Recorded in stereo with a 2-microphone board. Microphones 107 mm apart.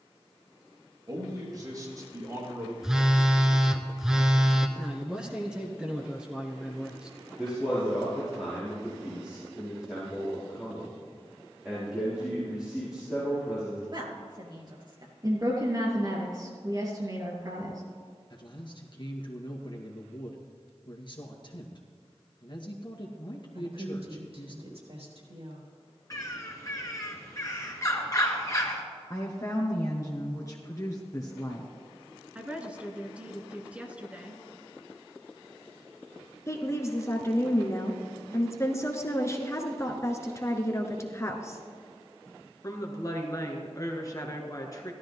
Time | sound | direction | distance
1.1 | a man speaking | 40° right (ahead or behind) | 5 m
2.8 | a phone buzzing | 5° right (ahead or behind) | 0.7 m
4.8 | a man speaking | 10° right (ahead or behind) | 1.4 m
7.4 | a man speaking | 5° right (ahead or behind) | 5 m
13.9 | a woman speaking | 40° right (ahead or behind) | 2.5 m
15.2 | a woman speaking | 35° right (ahead or behind) | 2.5 m
18.3 | a man speaking | 50° left (ahead or behind) | 2 m
23.6 | a woman speaking | 70° right (ahead or behind) | 4.5 m
26.1 | a bird | 30° left (ahead or behind) | 2.0 m
29.1 | a woman speaking | 30° left (ahead or behind) | 1.5 m
32.4 | a woman speaking | 10° right (ahead or behind) | 1.2 m
36.5 | a woman speaking | 25° left (ahead or behind) | 1.3 m
42.6 | a woman speaking | 35° left (ahead or behind) | 1.7 m